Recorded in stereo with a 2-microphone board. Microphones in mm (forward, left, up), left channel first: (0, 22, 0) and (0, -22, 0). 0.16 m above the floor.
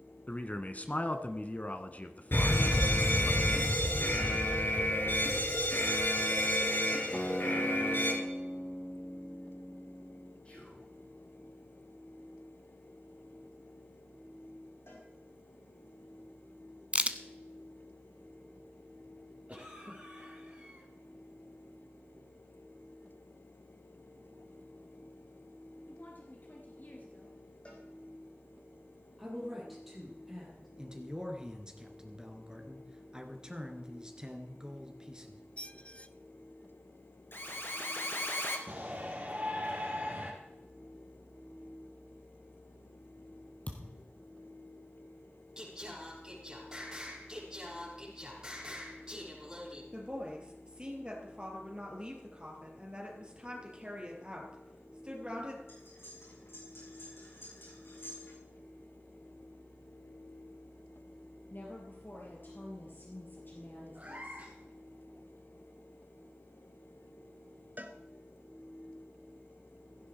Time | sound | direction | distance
0.3 | a man speaking | 35° left (ahead or behind) | 1.4 m
2.3 | a fire alarm | 60° left (ahead or behind) | 4 m
7.1 | a guitar | 5° left (ahead or behind) | 3 m
10.4 | whispering | 30° left (ahead or behind) | 8 m
14.9 | a cowbell | 80° left | 7.5 m
16.9 | a crack | 30° right (ahead or behind) | 1.0 m
19.5 | a cough | 30° right (ahead or behind) | 3.5 m
25.9 | a woman speaking | 45° left (ahead or behind) | 2.5 m
27.6 | a cowbell | 30° left (ahead or behind) | 4.5 m
29.2 | a woman speaking | centre (ahead or behind) | 5.5 m
30.8 | a man speaking | 15° right (ahead or behind) | 2.5 m
35.6 | a squeak | 30° left (ahead or behind) | 0.6 m
37.3 | an alarm | 60° left (ahead or behind) | 2.5 m
38.7 | a shout | 40° right (ahead or behind) | 3.5 m
43.7 | a thud | 35° left (ahead or behind) | 2.5 m
45.6 | singing | 15° right (ahead or behind) | 6 m
49.9 | a woman speaking | 25° right (ahead or behind) | 4.5 m
55.7 | cutlery clinking | 80° left | 8 m
61.5 | a woman speaking | 55° left (ahead or behind) | 3.5 m
64.0 | a cat meowing | 40° right (ahead or behind) | 8 m
67.8 | a cowbell | 45° right (ahead or behind) | 1.3 m